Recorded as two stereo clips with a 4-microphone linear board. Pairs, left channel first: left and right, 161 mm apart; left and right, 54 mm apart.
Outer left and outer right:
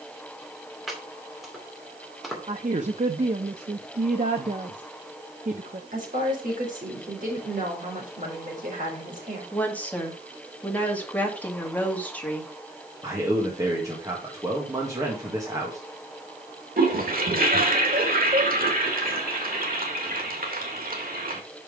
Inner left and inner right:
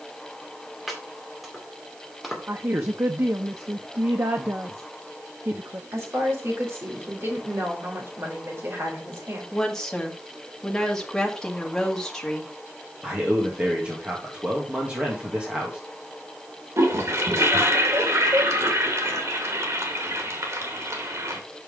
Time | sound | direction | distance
0.9 | chopping | centre (ahead or behind) | 2 m
2.5 | a woman speaking | 45° right (ahead or behind) | 0.7 m
5.9 | a woman speaking | 50° right (ahead or behind) | 4 m
9.5 | a woman speaking | 10° left (ahead or behind) | 2.0 m
13.0 | a man speaking | 20° right (ahead or behind) | 1.7 m
16.8 | a toilet flushing | 60° right (ahead or behind) | 1.8 m